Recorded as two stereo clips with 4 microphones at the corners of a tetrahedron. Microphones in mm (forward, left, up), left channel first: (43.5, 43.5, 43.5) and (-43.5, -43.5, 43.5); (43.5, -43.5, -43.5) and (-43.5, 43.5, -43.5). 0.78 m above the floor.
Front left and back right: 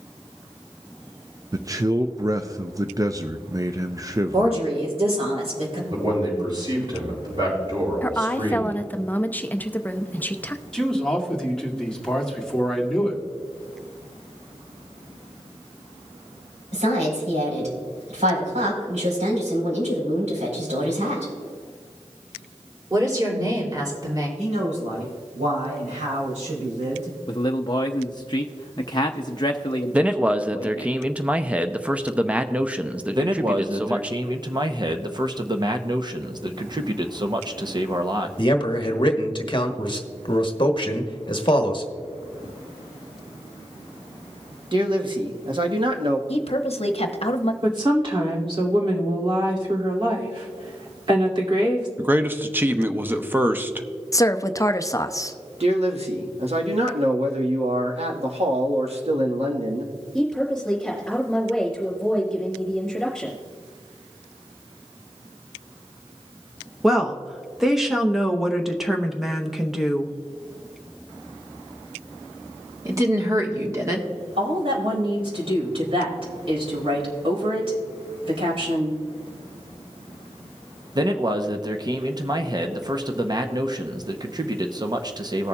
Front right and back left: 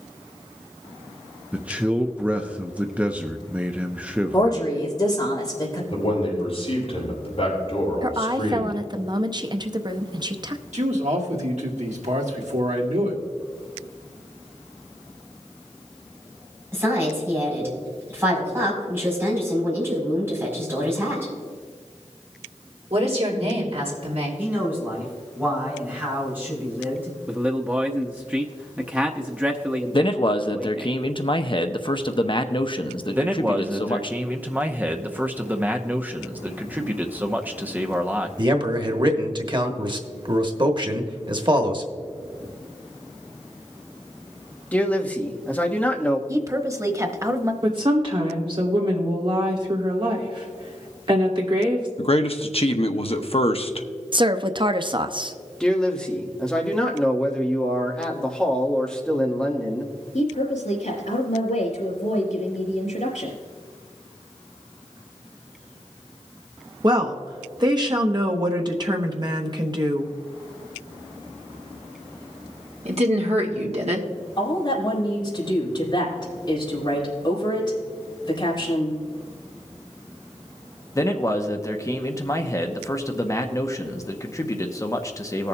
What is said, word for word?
The chill breath of the desert made him shiver. Forgery is dishonest because... But when they perceived him at the back door... Her eye fell on it the moment she entered the room, and she tucked... She was off with you to these parts before I knew it. Besides, he added, at five o'clock, Monsieur Stangerson went into the room to fetch his daughter's hat. What is your name? Asked the maid. He knows life, why and how it should be lived. With little boys in the street, the cat is dreadfully... Then it was that there came into my head the first of the mad notions that then contributed it was that so much... came into my head the first of the mad notions that contributed so much to save our lives. The Emperor had written to Count Rostopchin as follows. Dear Livesey, as I do not know... He purposely kept out of my... But sometimes a woman will lie through her life, and at the grave... The greatest achievement was at first... Serve with tartar sauce. Dear Livesey, as I do not know whether you are at the hall or still in London... He purposely kept out of my way to avoid giving me the introduction. Well, they shall know what a determined man can do. It didn't hurt you, did it? All that one needs to do to that is to write over it the caption... Then it was that there came into my head the first of the mad notions that contributed so much to save our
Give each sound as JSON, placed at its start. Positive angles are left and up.
{"t": 1.5, "sound": "a man speaking", "azimuth_deg": -160, "distance_m": 0.5}
{"t": 4.3, "sound": "a woman speaking", "azimuth_deg": -100, "distance_m": 3.5}
{"t": 5.9, "sound": "a man speaking", "azimuth_deg": -85, "distance_m": 4.5}
{"t": 8.0, "sound": "a woman speaking", "azimuth_deg": 115, "distance_m": 0.7}
{"t": 10.7, "sound": "a man speaking", "azimuth_deg": 130, "distance_m": 1.8}
{"t": 16.7, "sound": "a woman speaking", "azimuth_deg": -155, "distance_m": 4.5}
{"t": 22.9, "sound": "a woman speaking", "azimuth_deg": 170, "distance_m": 3.0}
{"t": 24.4, "sound": "a man speaking", "azimuth_deg": -150, "distance_m": 4.0}
{"t": 27.3, "sound": "a man speaking", "azimuth_deg": 70, "distance_m": 0.6}
{"t": 29.9, "sound": "a man speaking", "azimuth_deg": -60, "distance_m": 0.6}
{"t": 33.1, "sound": "a man speaking", "azimuth_deg": -160, "distance_m": 0.8}
{"t": 38.4, "sound": "a man speaking", "azimuth_deg": 90, "distance_m": 1.1}
{"t": 44.7, "sound": "a man speaking", "azimuth_deg": -115, "distance_m": 1.2}
{"t": 46.3, "sound": "a woman speaking", "azimuth_deg": 75, "distance_m": 1.0}
{"t": 47.6, "sound": "a woman speaking", "azimuth_deg": 180, "distance_m": 2.5}
{"t": 52.0, "sound": "a man speaking", "azimuth_deg": -65, "distance_m": 0.7}
{"t": 54.1, "sound": "a woman speaking", "azimuth_deg": 105, "distance_m": 0.6}
{"t": 55.6, "sound": "a man speaking", "azimuth_deg": -130, "distance_m": 1.4}
{"t": 60.1, "sound": "a woman speaking", "azimuth_deg": -40, "distance_m": 3.5}
{"t": 66.8, "sound": "a woman speaking", "azimuth_deg": 140, "distance_m": 0.9}
{"t": 72.8, "sound": "a woman speaking", "azimuth_deg": 160, "distance_m": 1.5}
{"t": 74.4, "sound": "a woman speaking", "azimuth_deg": -95, "distance_m": 4.5}
{"t": 81.0, "sound": "a man speaking", "azimuth_deg": -95, "distance_m": 0.8}